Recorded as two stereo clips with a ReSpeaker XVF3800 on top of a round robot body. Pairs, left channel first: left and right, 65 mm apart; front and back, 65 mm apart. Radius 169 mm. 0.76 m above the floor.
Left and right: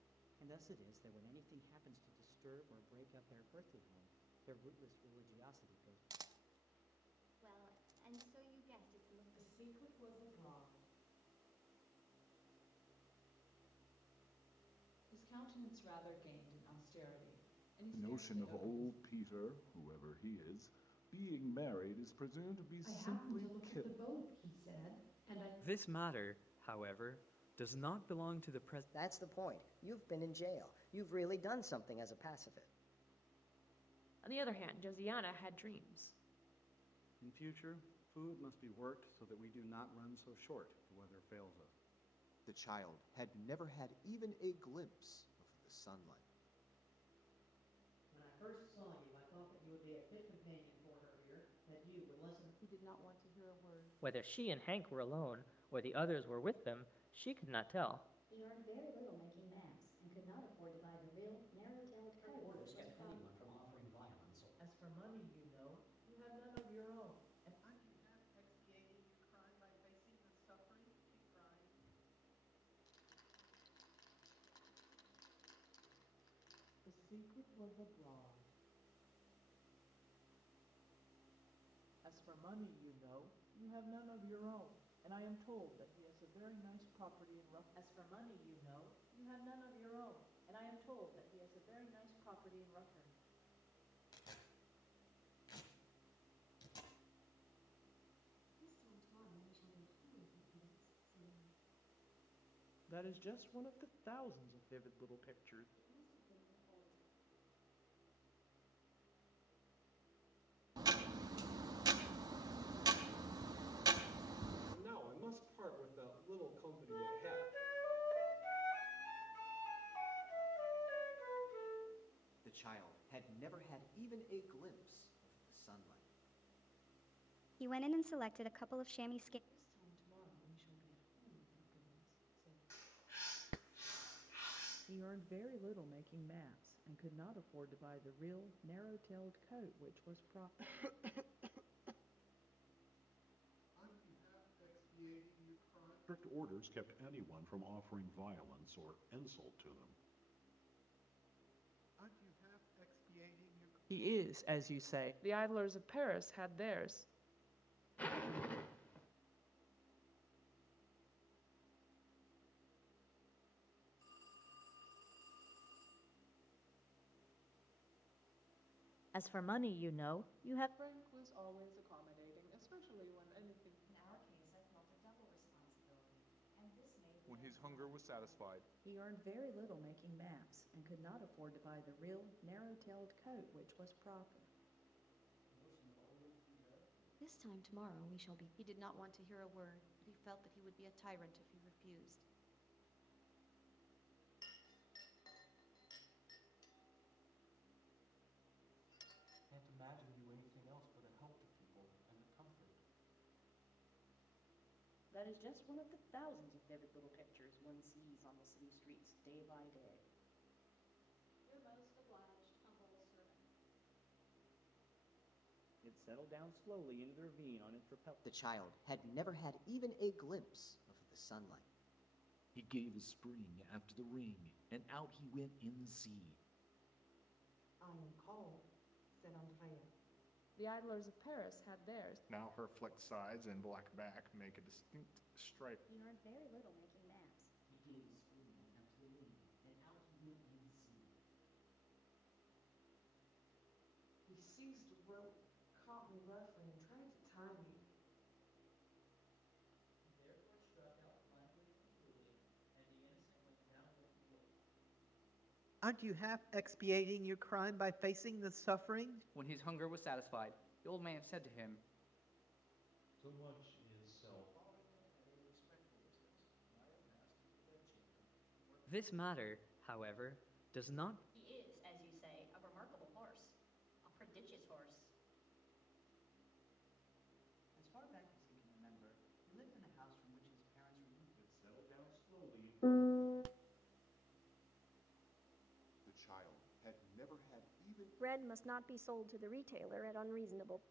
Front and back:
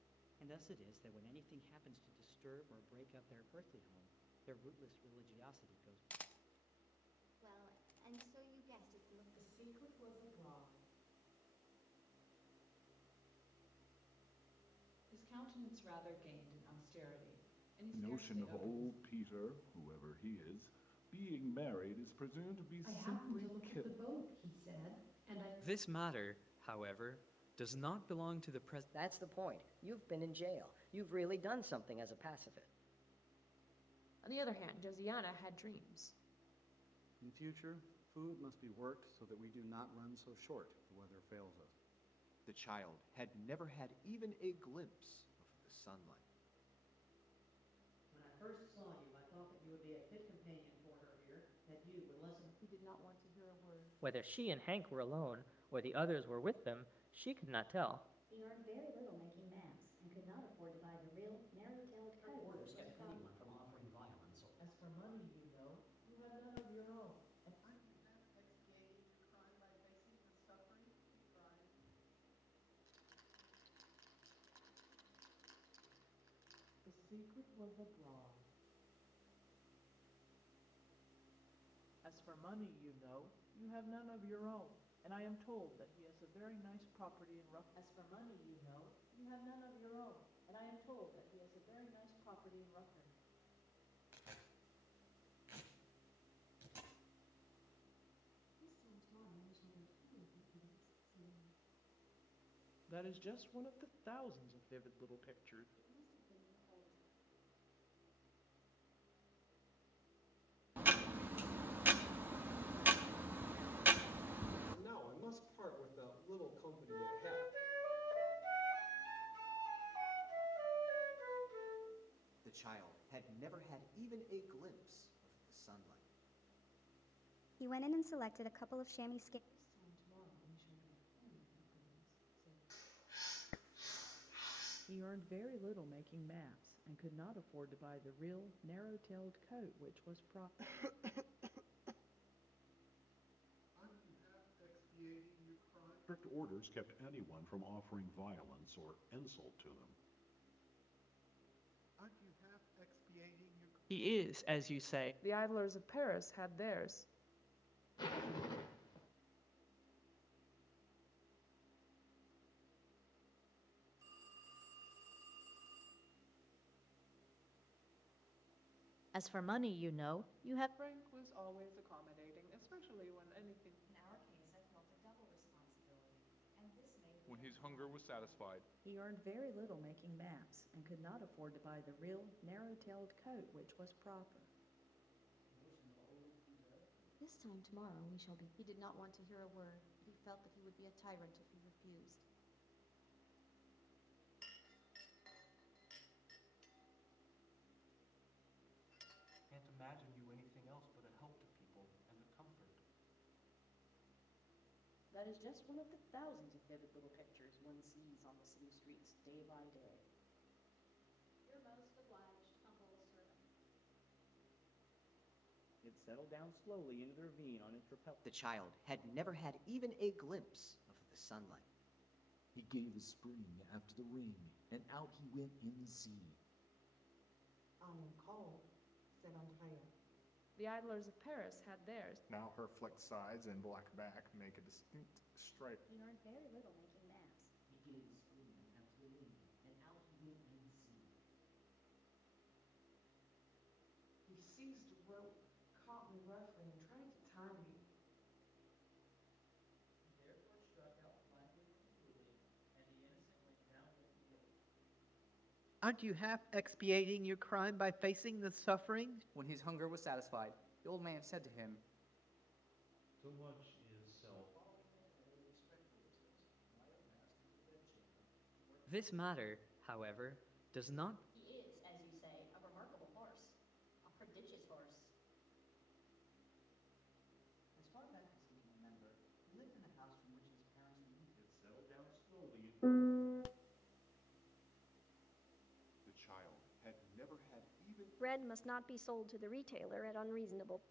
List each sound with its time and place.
0.4 s a man speaking: 105° right, 1.4 m
6.1 s a camera shutter: 70° right, 0.7 m
7.4 s a woman speaking: 160° right, 2.0 m
9.3 s a woman speaking: 65° left, 8 m
15.1 s a woman speaking: 100° left, 4.5 m
17.9 s a man speaking: 55° left, 1.0 m
22.8 s a woman speaking: 105° left, 3.5 m
25.6 s a man speaking: 70° left, 0.6 m
28.9 s a man speaking: 120° left, 0.7 m
34.2 s a woman speaking: 30° left, 0.9 m
37.2 s a man speaking: 145° left, 0.8 m
42.5 s a man speaking: 65° left, 0.6 m
48.1 s a man speaking: 80° left, 4.5 m
52.6 s a woman speaking: 50° left, 1.3 m
54.0 s a man speaking: 135° left, 0.6 m
58.3 s a woman speaking: 115° left, 3.5 m
62.2 s a man speaking: 70° left, 7.5 m
64.6 s a woman speaking: straight ahead, 4 m
67.6 s a man speaking: 20° left, 8.5 m
71.8 s ticking: 125° left, 1.3 m
76.8 s a woman speaking: 125° left, 1.9 m
82.0 s a woman speaking: 100° right, 1.2 m
87.8 s a woman speaking: 5° left, 3 m
94.1 s tearing paper: 115° left, 1.6 m
98.6 s a woman speaking: 20° left, 9 m
102.9 s a woman speaking: 55° left, 1.2 m
105.8 s a woman speaking: 85° left, 4 m
110.8 s ticking: 120° right, 0.8 m
114.7 s a man speaking: 25° right, 2.5 m
116.9 s a flute: 145° left, 3 m
122.5 s a man speaking: 145° left, 1.7 m
127.6 s a woman speaking: 15° left, 0.5 m
129.5 s a woman speaking: straight ahead, 4 m
132.7 s a bird: 40° left, 5 m
134.9 s a woman speaking: 125° right, 0.8 m
140.6 s a cough: 145° right, 0.6 m
143.8 s a man speaking: 130° left, 8 m
146.1 s a man speaking: 45° right, 1.1 m
152.0 s a man speaking: 135° right, 1.5 m
153.9 s a woman speaking: 85° right, 0.6 m
155.2 s a woman speaking: 20° right, 0.7 m
158.0 s a zipper: 25° left, 0.6 m
164.0 s a phone ringing: 130° left, 6 m
169.1 s a woman speaking: 100° left, 0.6 m
170.8 s a woman speaking: 115° right, 1.9 m
173.9 s a woman speaking: 95° left, 6 m
177.3 s a man speaking: 65° right, 0.7 m
178.8 s a woman speaking: 135° right, 1.4 m
185.5 s a man speaking: 60° left, 5.5 m
187.2 s a woman speaking: 5° left, 1.3 m
188.6 s a woman speaking: 5° left, 1.3 m
194.4 s a clink: 75° left, 1.6 m
199.5 s a man speaking: 80° right, 2.5 m
205.1 s a woman speaking: 35° left, 2.5 m
211.5 s a woman speaking: 80° left, 6.5 m
215.8 s a man speaking: 45° right, 0.8 m
218.2 s a man speaking: 95° left, 0.8 m
222.6 s a man speaking: 15° left, 0.9 m
227.8 s a woman speaking: 150° left, 3.5 m
230.6 s a woman speaking: 85° left, 0.8 m
232.3 s a man speaking: 20° left, 1.3 m
235.9 s a woman speaking: 40° left, 2 m
237.7 s a man speaking: 115° left, 7 m
244.3 s a woman speaking: 70° left, 7 m
250.0 s a man speaking: 125° left, 9 m
255.8 s a man speaking: 120° right, 0.6 m
259.4 s a man speaking: 150° left, 0.8 m
263.2 s a man speaking: 115° left, 3.5 m
264.5 s a man speaking: 50° left, 6.5 m
268.9 s a man speaking: 130° left, 0.7 m
271.3 s a woman speaking: 15° left, 5 m
277.8 s a man speaking: 15° left, 4.5 m
281.4 s a man speaking: 100° left, 6.5 m
282.8 s a piano: 60° left, 0.5 m
286.1 s a man speaking: 60° left, 1.6 m
288.2 s a woman speaking: 70° right, 0.6 m